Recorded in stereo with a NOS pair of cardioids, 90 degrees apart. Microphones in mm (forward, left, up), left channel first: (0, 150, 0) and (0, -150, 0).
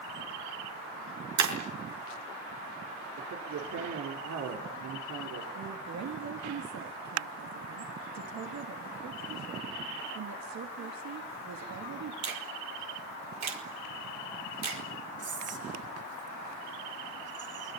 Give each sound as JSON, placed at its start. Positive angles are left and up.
{"t": 1.4, "sound": "breaking glass", "azimuth_deg": -65, "distance_m": 6.0}
{"t": 3.2, "sound": "a man speaking", "azimuth_deg": -70, "distance_m": 5.0}
{"t": 5.5, "sound": "a woman speaking", "azimuth_deg": -65, "distance_m": 3.0}
{"t": 12.2, "sound": "a finger snap", "azimuth_deg": -60, "distance_m": 4.5}
{"t": 15.2, "sound": "whispering", "azimuth_deg": -55, "distance_m": 8.5}